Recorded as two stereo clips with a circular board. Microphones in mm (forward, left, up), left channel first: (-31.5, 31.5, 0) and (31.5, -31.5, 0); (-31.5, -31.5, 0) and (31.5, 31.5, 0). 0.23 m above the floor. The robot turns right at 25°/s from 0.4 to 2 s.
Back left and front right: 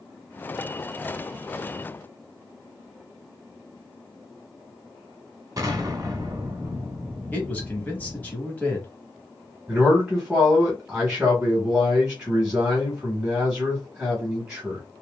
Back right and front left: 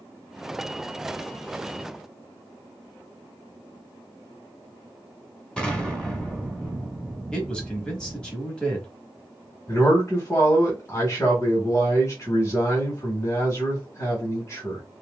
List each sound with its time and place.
5.6 s an explosion: 55° right, 1.3 m
7.3 s a man speaking: 165° left, 1.1 m
9.7 s a man speaking: 115° right, 1.1 m